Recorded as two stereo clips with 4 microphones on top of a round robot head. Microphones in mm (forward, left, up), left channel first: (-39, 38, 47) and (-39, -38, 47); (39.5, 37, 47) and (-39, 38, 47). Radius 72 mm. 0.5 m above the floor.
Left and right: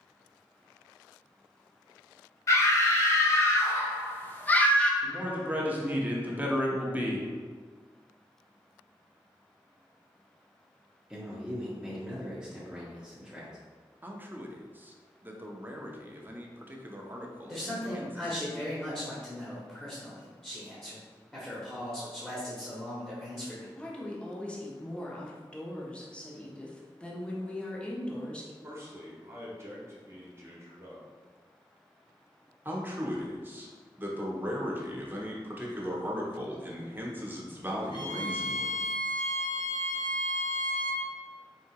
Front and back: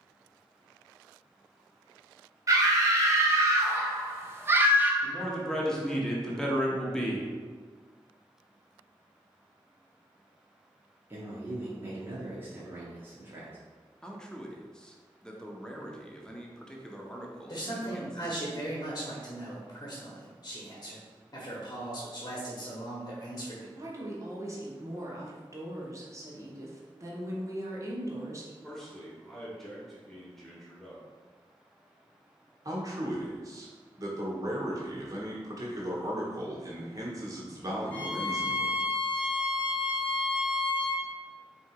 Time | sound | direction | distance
2.5 | a scream | 135° left | 1.8 m
5.0 | a man speaking | 70° right | 0.9 m
11.1 | a man speaking | 160° right | 1.1 m
14.0 | a man speaking | 70° right | 0.7 m
17.5 | a man speaking | 20° left | 1.1 m
23.8 | a woman speaking | 160° left | 1.2 m
28.6 | a man speaking | 85° right | 1.4 m
32.6 | a man speaking | 145° right | 1.2 m
37.9 | a violin | 70° left | 1.2 m